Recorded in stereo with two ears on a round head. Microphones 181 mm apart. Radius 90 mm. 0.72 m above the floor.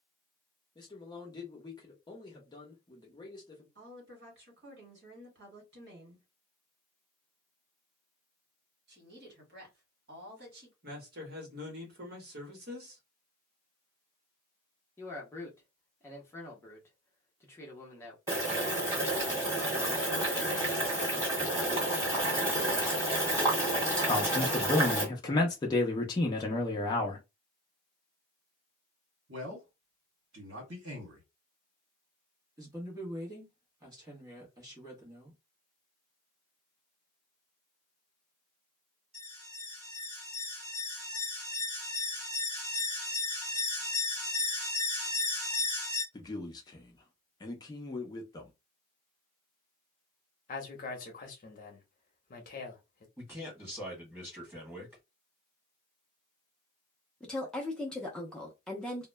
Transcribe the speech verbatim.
Mister Malone did what we could only have done with the greatest of... All LibriVox recordings are in the public domain. She needed her breath. All that she... Master has no need for my services? You are a brute, an infernal brute, to treat a woman that... Constance would willingly have commenced the daily routine at an earlier hour. Well, do not be angry. Is Bunderby waiting? Asked Henriette as she read the note. The Gillies came, and the king went with them. As regards your question, then, my tale is... We can't decide it, Mister Fenwick. We tell everything to the uncle, and then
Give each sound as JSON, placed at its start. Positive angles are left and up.
{"t": 0.8, "sound": "a man speaking", "side_deg": 20, "distance_m": 0.9}
{"t": 3.8, "sound": "a woman speaking", "side_deg": -55, "distance_m": 1.5}
{"t": 8.9, "sound": "a woman speaking", "side_deg": -55, "distance_m": 1.4}
{"t": 10.8, "sound": "a man speaking", "side_deg": -50, "distance_m": 1.2}
{"t": 15.0, "sound": "a man speaking", "side_deg": 15, "distance_m": 0.8}
{"t": 18.3, "sound": "boiling", "side_deg": -15, "distance_m": 1.4}
{"t": 24.1, "sound": "a man speaking", "side_deg": 20, "distance_m": 0.5}
{"t": 29.3, "sound": "a man speaking", "side_deg": -65, "distance_m": 1.5}
{"t": 32.6, "sound": "a woman speaking", "side_deg": -20, "distance_m": 1.0}
{"t": 39.1, "sound": "an alarm", "side_deg": -30, "distance_m": 1.3}
{"t": 46.1, "sound": "a man speaking", "side_deg": 20, "distance_m": 0.6}
{"t": 50.5, "sound": "a man speaking", "side_deg": 45, "distance_m": 0.8}
{"t": 53.2, "sound": "a man speaking", "side_deg": -10, "distance_m": 1.6}
{"t": 57.2, "sound": "a woman speaking", "side_deg": 5, "distance_m": 0.6}